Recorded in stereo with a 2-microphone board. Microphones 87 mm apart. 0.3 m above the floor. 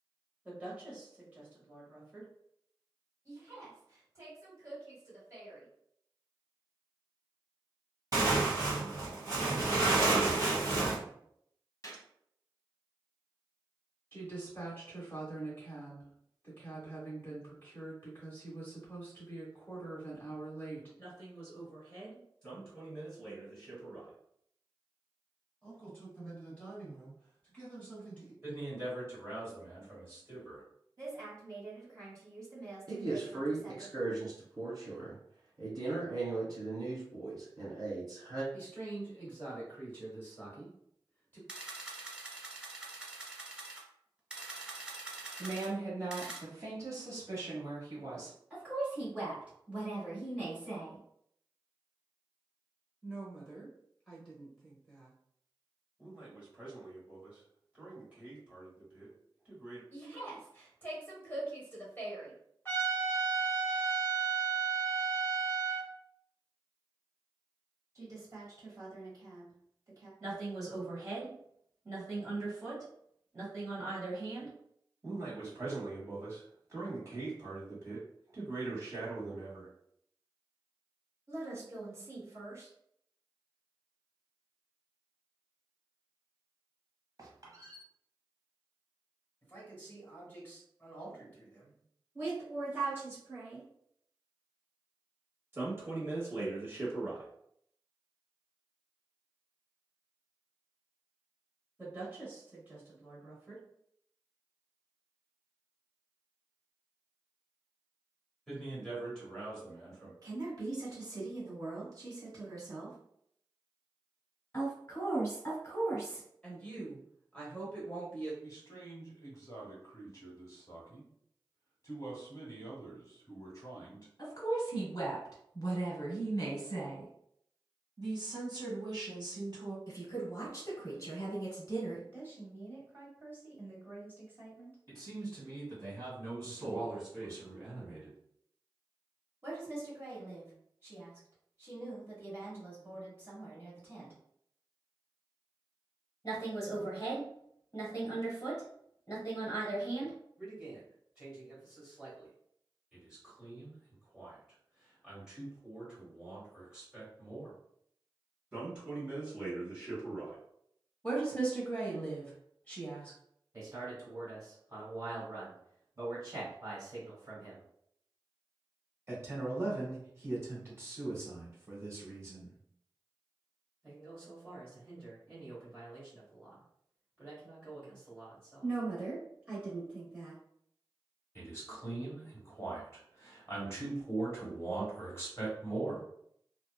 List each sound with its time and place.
0.5 s a woman speaking: 20° right (ahead or behind), 1.2 m
3.2 s a woman speaking: 40° right (ahead or behind), 1.7 m
8.1 s tearing paper: 45° right (ahead or behind), 1.7 m
11.8 s a gunshot: 40° left (ahead or behind), 0.6 m
14.1 s a woman speaking: 20° left (ahead or behind), 1.0 m
21.0 s a woman speaking: 20° left (ahead or behind), 1.0 m
22.4 s a man speaking: 5° left (ahead or behind), 1.8 m
25.6 s a man speaking: 15° left (ahead or behind), 1.6 m
28.4 s a man speaking: 30° right (ahead or behind), 1.7 m
31.0 s a woman speaking: 40° right (ahead or behind), 1.9 m
32.9 s a man speaking: 55° right (ahead or behind), 1.5 m
38.5 s a man speaking: 20° left (ahead or behind), 1.1 m
41.5 s a camera shutter: 10° right (ahead or behind), 0.8 m
45.4 s a woman speaking: 40° right (ahead or behind), 1.2 m
48.5 s a woman speaking: 15° right (ahead or behind), 1.1 m
53.0 s a woman speaking: 5° left (ahead or behind), 1.0 m
56.0 s a man speaking: 15° right (ahead or behind), 1.3 m
59.9 s a woman speaking: 20° left (ahead or behind), 1.0 m
62.6 s a trumpet: 20° left (ahead or behind), 1.2 m
68.0 s a woman speaking: 40° right (ahead or behind), 1.4 m
70.2 s a woman speaking: 40° right (ahead or behind), 1.4 m
75.0 s a man speaking: 35° right (ahead or behind), 1.3 m
81.3 s a woman speaking: 35° right (ahead or behind), 1.2 m
87.2 s a squeak: 45° right (ahead or behind), 0.6 m
89.4 s a man speaking: 20° left (ahead or behind), 1.2 m
92.2 s a woman speaking: 25° right (ahead or behind), 1.1 m
95.5 s a man speaking: 30° right (ahead or behind), 1.0 m
101.8 s a woman speaking: 20° right (ahead or behind), 1.1 m
108.5 s a man speaking: 5° left (ahead or behind), 1.2 m
110.2 s a woman speaking: 45° right (ahead or behind), 1.6 m
114.5 s a woman speaking: 25° left (ahead or behind), 1.4 m
116.4 s a woman speaking: 10° left (ahead or behind), 0.9 m
118.4 s a man speaking: 35° left (ahead or behind), 1.1 m
124.2 s a woman speaking: 50° left (ahead or behind), 1.3 m
128.0 s a woman speaking: 55° right (ahead or behind), 1.6 m
129.9 s a woman speaking: 40° left (ahead or behind), 1.2 m
132.1 s a woman speaking: 25° right (ahead or behind), 1.3 m
134.9 s a man speaking: 45° right (ahead or behind), 1.9 m
136.4 s a man speaking: 5° right (ahead or behind), 1.6 m
139.4 s a woman speaking: 30° right (ahead or behind), 1.4 m
146.2 s a woman speaking: 35° left (ahead or behind), 1.2 m
150.4 s a man speaking: 20° right (ahead or behind), 1.6 m
152.9 s a man speaking: 10° right (ahead or behind), 1.5 m
158.5 s a man speaking: 10° right (ahead or behind), 1.7 m
161.0 s a woman speaking: 15° left (ahead or behind), 1.0 m
163.5 s a man speaking: 35° right (ahead or behind), 1.5 m
169.1 s a man speaking: 30° right (ahead or behind), 1.3 m
173.8 s a man speaking: 20° right (ahead or behind), 1.4 m
178.6 s a woman speaking: 20° right (ahead or behind), 0.9 m
181.3 s a man speaking: 30° left (ahead or behind), 1.0 m